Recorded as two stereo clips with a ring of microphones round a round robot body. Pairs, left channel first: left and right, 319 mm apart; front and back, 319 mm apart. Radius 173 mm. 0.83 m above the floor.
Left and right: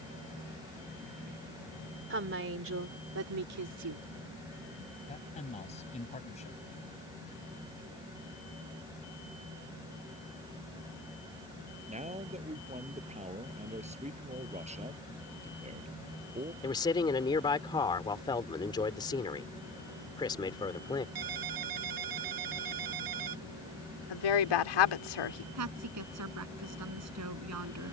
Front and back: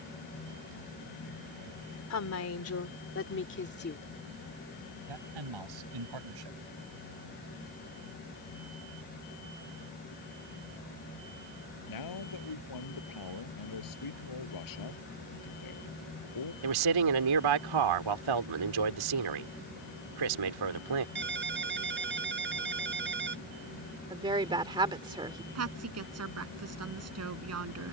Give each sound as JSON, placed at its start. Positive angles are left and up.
{"t": 2.1, "sound": "a woman speaking", "azimuth_deg": -35}
{"t": 5.1, "sound": "a man speaking", "azimuth_deg": 160}
{"t": 11.9, "sound": "a man speaking", "azimuth_deg": -20}
{"t": 16.6, "sound": "a man speaking", "azimuth_deg": 170}
{"t": 21.1, "sound": "a ringtone", "azimuth_deg": -125}
{"t": 24.1, "sound": "a woman speaking", "azimuth_deg": 105}
{"t": 25.5, "sound": "a woman speaking", "azimuth_deg": -140}